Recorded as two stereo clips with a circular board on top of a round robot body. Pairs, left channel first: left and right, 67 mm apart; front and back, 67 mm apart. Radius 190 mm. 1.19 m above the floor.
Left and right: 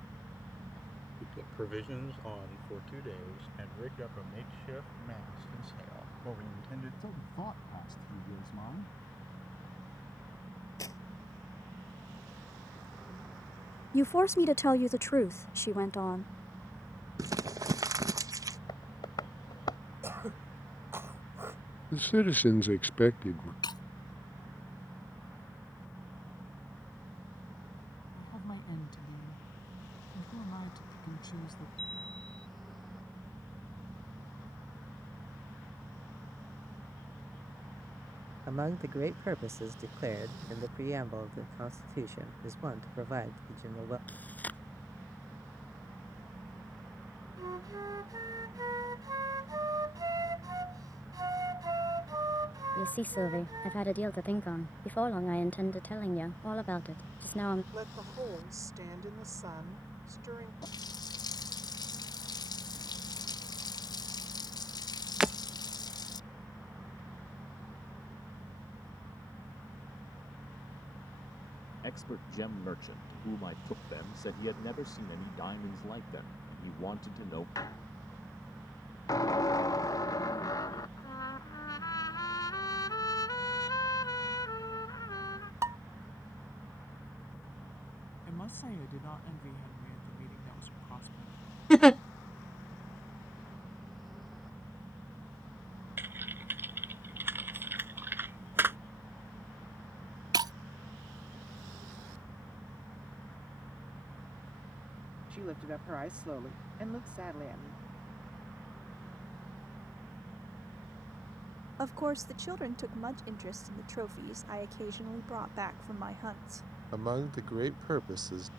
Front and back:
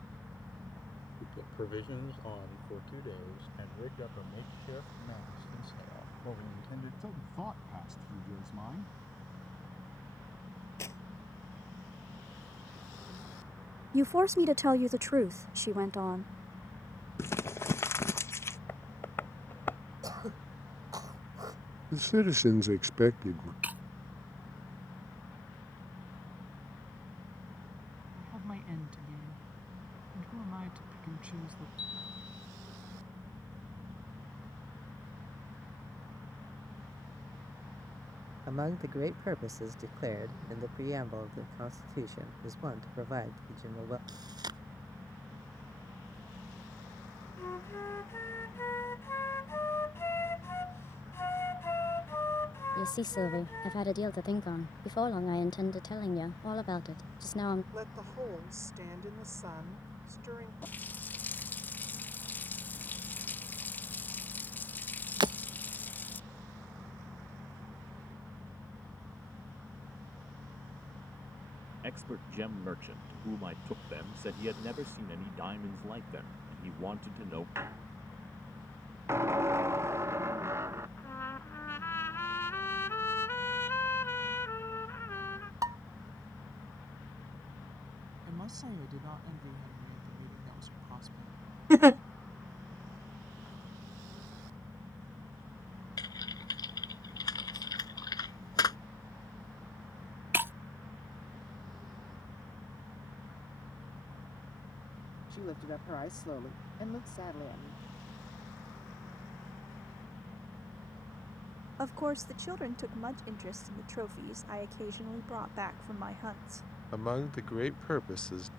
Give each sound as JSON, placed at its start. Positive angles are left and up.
{"t": 1.2, "sound": "a man speaking", "azimuth_deg": 0}
{"t": 7.0, "sound": "a man speaking", "azimuth_deg": 95}
{"t": 10.8, "sound": "tearing paper", "azimuth_deg": 50}
{"t": 13.9, "sound": "a woman speaking", "azimuth_deg": 135}
{"t": 17.2, "sound": "crumpling", "azimuth_deg": -55}
{"t": 18.7, "sound": "tapping", "azimuth_deg": 60}
{"t": 20.0, "sound": "throat clearing", "azimuth_deg": -145}
{"t": 21.9, "sound": "a man speaking", "azimuth_deg": 150}
{"t": 23.6, "sound": "breaking glass", "azimuth_deg": 115}
{"t": 28.2, "sound": "a woman speaking", "azimuth_deg": 105}
{"t": 31.8, "sound": "a chime", "azimuth_deg": 15}
{"t": 38.5, "sound": "a man speaking", "azimuth_deg": -140}
{"t": 44.1, "sound": "chewing", "azimuth_deg": 155}
{"t": 47.4, "sound": "a flute", "azimuth_deg": -55}
{"t": 52.8, "sound": "a woman speaking", "azimuth_deg": 20}
{"t": 57.7, "sound": "a woman speaking", "azimuth_deg": -130}
{"t": 60.6, "sound": "a running tap", "azimuth_deg": 65}
{"t": 65.2, "sound": "breaking glass", "azimuth_deg": -170}
{"t": 71.8, "sound": "a man speaking", "azimuth_deg": 120}
{"t": 77.5, "sound": "a squeak", "azimuth_deg": 125}
{"t": 81.0, "sound": "a trumpet", "azimuth_deg": 55}
{"t": 85.6, "sound": "dishes clattering", "azimuth_deg": -140}
{"t": 88.3, "sound": "a woman speaking", "azimuth_deg": 150}
{"t": 91.7, "sound": "a giggle", "azimuth_deg": 165}
{"t": 96.0, "sound": "typing on a keyboard", "azimuth_deg": -30}
{"t": 100.3, "sound": "breaking glass", "azimuth_deg": -120}
{"t": 105.3, "sound": "a man speaking", "azimuth_deg": -15}
{"t": 111.8, "sound": "a woman speaking", "azimuth_deg": -135}
{"t": 116.9, "sound": "a man speaking", "azimuth_deg": -80}